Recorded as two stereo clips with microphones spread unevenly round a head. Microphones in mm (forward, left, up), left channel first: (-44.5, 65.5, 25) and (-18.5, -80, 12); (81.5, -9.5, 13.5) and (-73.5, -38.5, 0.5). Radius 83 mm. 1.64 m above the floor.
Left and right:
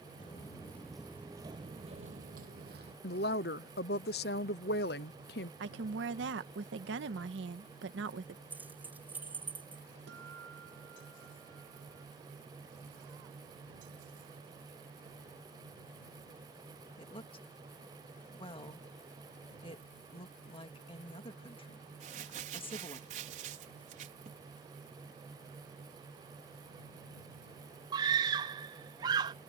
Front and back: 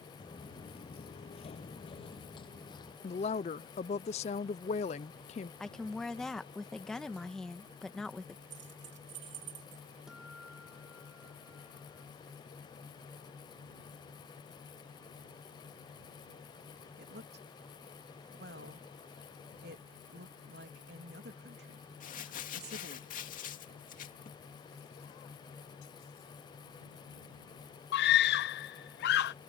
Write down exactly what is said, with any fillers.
And louder, above the sound of wailing, came, I can wear that with a gun in my hand, but not with a... It looked, well, it looked like any other country. A civil one.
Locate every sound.
0.2 s footsteps: 55° left; by 2.9 s 50° right
3.0 s a woman speaking: 65° left
5.6 s a woman speaking: 75° right
8.5 s keys jangling: 160° right
10.1 s a guitar: 85° right
17.0 s a woman speaking: 155° left
22.0 s crumpling: 30° right
27.9 s a scream: 10° right